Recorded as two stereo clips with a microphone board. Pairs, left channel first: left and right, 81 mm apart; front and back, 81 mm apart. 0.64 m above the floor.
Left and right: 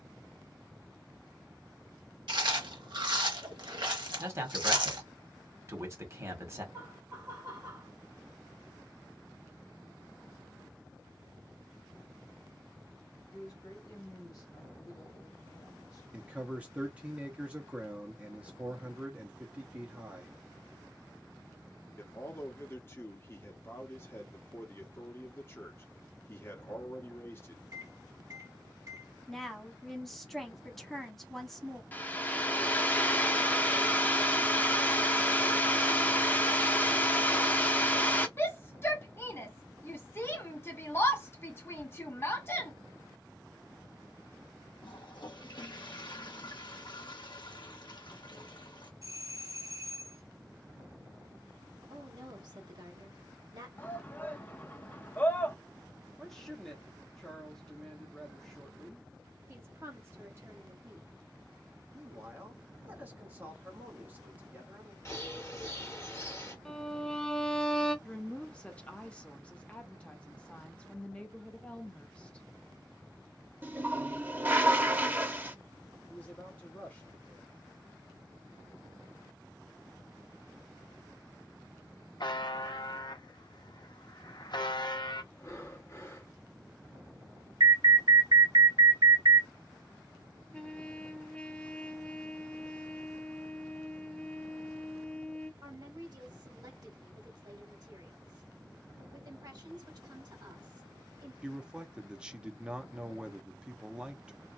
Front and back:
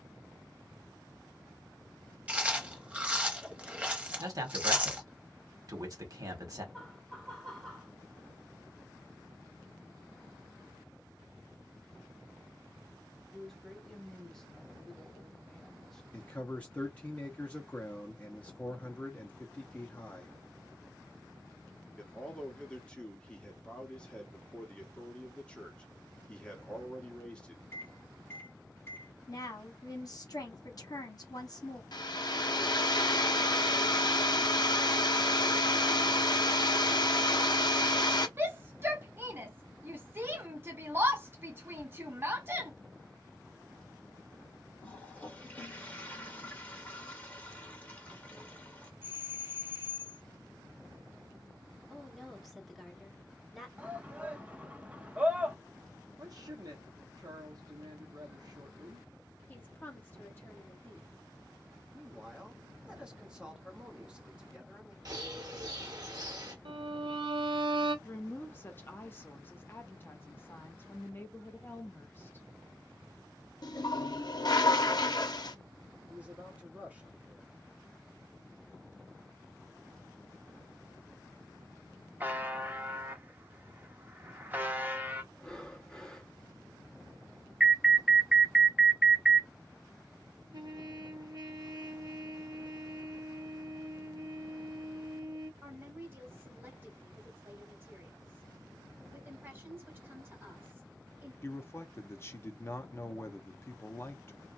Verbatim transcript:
Just after breakfast, to which the camp had set. It covers thirteen acres of ground and is four hundred fifty feet high. Yet although hitherto he had bowed his head before the authority of the church, he had already raised it. Now Rim's strength returns once more. Mister Penis, you seem to be lost between two mountains. Oh no, said the gardener. Not. Oh! Why shouldn't it? Charles demanded rather shortly. He's promised to return in a week. Meanwhile, let us consult harmoniously together and remove such eyesores as advertising signs from the neighborhood of Elmhurst. He was about to rush on Bill. With its later materials, with impressions which come to us. In he reflected that she did not know whether the people liked her.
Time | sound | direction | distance
2.3 | chewing | 105° right | 0.9 m
4.2 | a man speaking | 140° right | 1.3 m
6.7 | laughter | 75° right | 1.3 m
13.3 | a woman speaking | 80° left | 1.2 m
16.1 | a man speaking | 40° right | 0.7 m
22.0 | a man speaking | 65° left | 1.0 m
27.7 | a microwave | 55° right | 1.1 m
29.3 | a woman speaking | 5° left | 1.0 m
31.9 | a hair dryer | 25° left | 0.5 m
38.4 | a shout | 135° left | 0.7 m
44.8 | a toilet flushing | 70° left | 0.9 m
49.0 | a doorbell | 120° right | 2 m
51.9 | a woman speaking | 90° right | 1.2 m
53.8 | a shout | 130° left | 0.6 m
56.2 | a woman speaking | 170° left | 0.8 m
59.5 | a woman speaking | 50° right | 0.8 m
61.9 | a man speaking | 115° right | 1.3 m
65.0 | a bird | 145° left | 1.1 m
66.7 | a violin | 170° left | 0.7 m
68.0 | a woman speaking | 30° left | 0.9 m
73.6 | a toilet flushing | 25° right | 0.5 m
76.1 | a man speaking | 135° left | 1.1 m
82.2 | a buzzer | 115° left | 0.5 m
85.3 | breathing | 80° left | 0.8 m
87.6 | an alarm | 100° right | 0.5 m
90.5 | a trumpet | 165° left | 0.8 m
95.6 | a woman speaking | 120° right | 1.6 m
101.4 | a man speaking | 20° right | 0.6 m